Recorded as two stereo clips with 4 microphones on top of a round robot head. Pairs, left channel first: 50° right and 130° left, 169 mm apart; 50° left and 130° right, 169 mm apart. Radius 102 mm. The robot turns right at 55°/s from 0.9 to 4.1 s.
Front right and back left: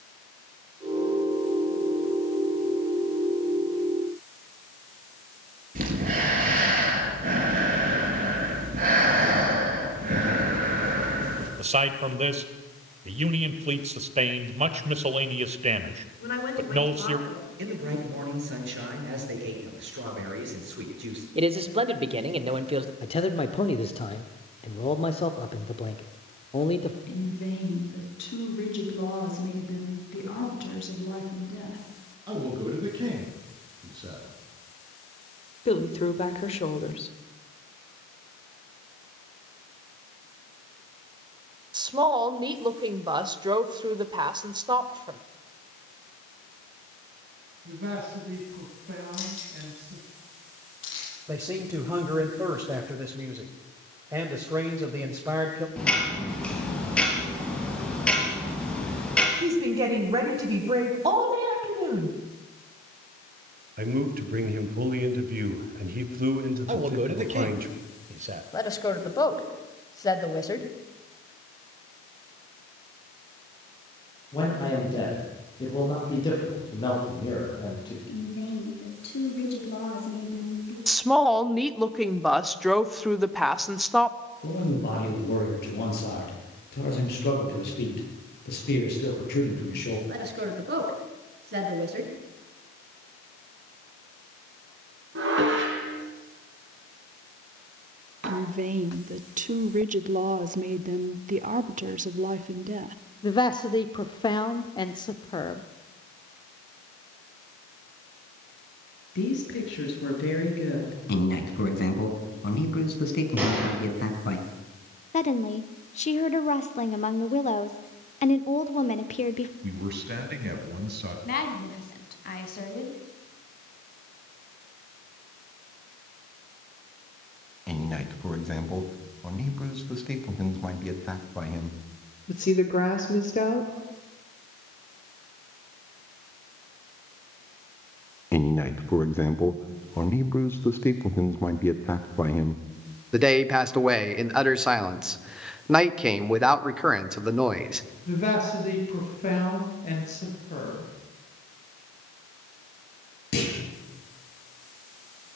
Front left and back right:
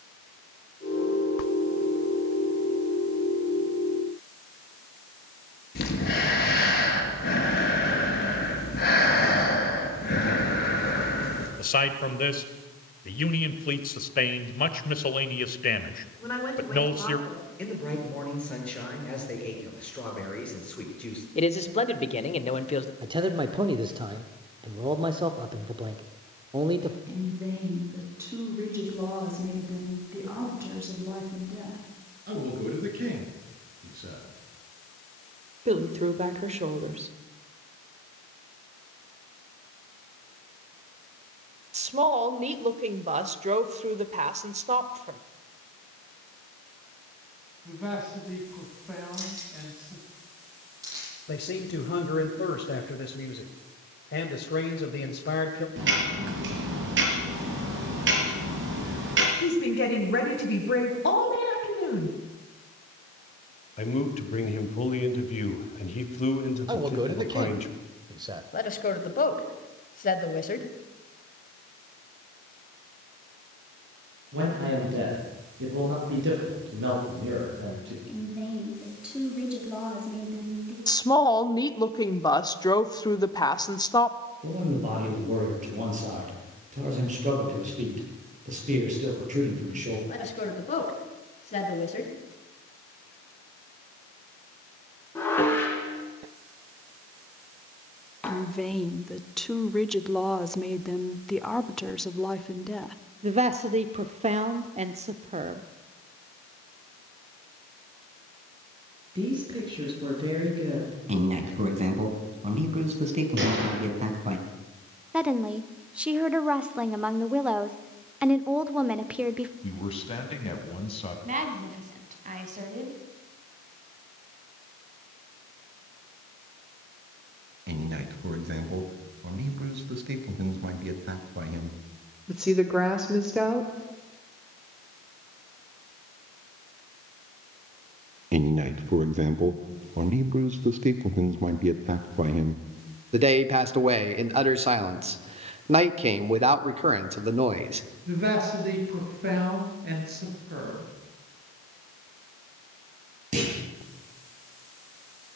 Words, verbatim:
Aside from this, the Union fleet sustained much miscellaneous damage, when I went but to no serious. In the bright morning sunshine, as they ate my strawberries and sweet juice. It is a splendid beginning, and no one feels. I tethered my pony this time and rolled myself up in the blanket, only to. In vain, the two rigid laws made them the arbiters of life and death. I will go to the king, he said. Billy threw back her shoulders. Small, neat-looking bus drove through the pass and stopped for me. Vastly profound and they seem to hunger and thirst after this music, and the strains of the inspired. He's been getting ready to be brave all day afternoon. I moved to bring him fully into view, and he flew into the I will go to the pine tree and sat. Let us go to the boat, said the wizard. When I am dead, it will not be difficult to melt the earth and to. In vain, the two rigid laws made them. Small, neat-looking bus drove through the pass and stopped. Pulling the body of the warrior to one side, Tarzan struggled to his feet, the spear still protruding from his shoulder. Let us go to the boat, said the wizard. In vain, the two rigid laws made them the arbiters of life and death. Vivacity profound and superb. These pictures were very good. In Neck, for example, when Hebrews was taken to be attacked by. Suddenly, she heard a rustling among the willows, and an old woman appeared before. We were standing at one side. Magnificent, I asserted. In Night, for example, when Hebrews the Stapletons might be attacked by him. But see the grass missed out? In Night, for example, when Hebrews the Stapletons might be attacked by him. The day passed away in utter silence. Night came without recurrence of the noise. Vivacity profound and superb.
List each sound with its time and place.
5.8 s breathing: 85° left, 4 m
11.6 s a man speaking: 80° left, 1.9 m
16.2 s a woman speaking: 25° right, 6.5 m
17.6 s a man speaking: 135° left, 7 m
21.4 s a man speaking: 85° left, 1.8 m
23.0 s a man speaking: 85° right, 1.5 m
27.1 s a woman speaking: 55° right, 8 m
32.3 s a man speaking: 165° right, 6 m
35.6 s a woman speaking: 95° right, 2 m
41.7 s a woman speaking: 170° right, 1.5 m
47.6 s a man speaking: 145° left, 4.5 m
49.1 s keys jangling: 60° right, 8.5 m
51.3 s a man speaking: 60° left, 2.5 m
55.8 s ticking: 135° right, 5.5 m
59.4 s a woman speaking: 75° left, 3.5 m
63.8 s a man speaking: 100° left, 3 m
66.7 s a man speaking: 170° left, 2 m
68.5 s a woman speaking: 15° left, 2.5 m
74.3 s a man speaking: 120° right, 10 m
78.1 s a woman speaking: 45° right, 9.5 m
80.9 s a woman speaking: 40° left, 1.1 m
84.4 s a man speaking: 80° right, 8.5 m
90.1 s a woman speaking: 105° left, 5 m
95.2 s dishes clattering: 130° left, 4 m
98.2 s a woman speaking: 140° left, 1.0 m
103.2 s a man speaking: 105° right, 1.1 m
109.2 s a woman speaking: 65° right, 7.5 m
111.1 s a man speaking: 75° right, 4 m
113.4 s a gunshot: 150° right, 8.5 m
115.1 s a woman speaking: 50° right, 1.3 m
119.6 s a man speaking: 110° left, 4 m
121.2 s a woman speaking: 85° right, 4.5 m
127.7 s a man speaking: 140° right, 2.5 m
132.3 s a woman speaking: 45° right, 1.8 m
138.3 s a man speaking: 125° right, 1.0 m
143.1 s a man speaking: 150° right, 1.2 m
148.1 s a man speaking: 100° right, 7 m
153.3 s a clunk: 80° right, 10 m